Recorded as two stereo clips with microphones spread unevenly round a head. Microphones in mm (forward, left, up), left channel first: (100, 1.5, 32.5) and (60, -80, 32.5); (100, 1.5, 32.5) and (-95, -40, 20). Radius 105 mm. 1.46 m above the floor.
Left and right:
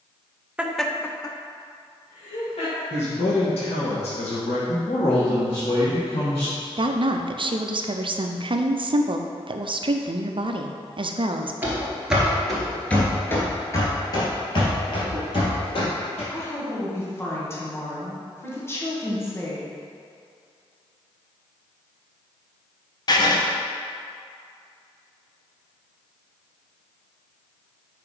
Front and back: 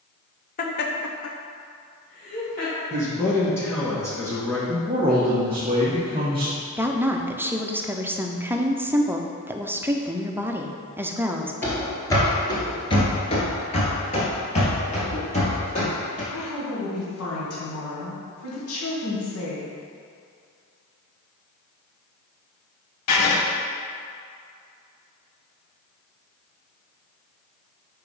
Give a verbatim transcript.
His budding talent as a wrecking world in this way becomes Doubt not that she will discover some cunning simple that will strengthen your body, as well as I hope it will be fine tomorrow, for the children's sake.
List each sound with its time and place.
0.6 s laughter: 40° right, 1.0 m; by 2.8 s 65° left, 2.5 m
2.9 s a man speaking: 90° left, 1.4 m
4.7 s a man speaking: 125° left, 0.8 m
6.8 s a woman speaking: 90° right, 0.6 m
11.6 s running footsteps: 55° right, 1.7 m; by 16.2 s 70° left, 3 m
16.3 s a woman speaking: straight ahead, 1.8 m
23.1 s writing: 20° left, 1.0 m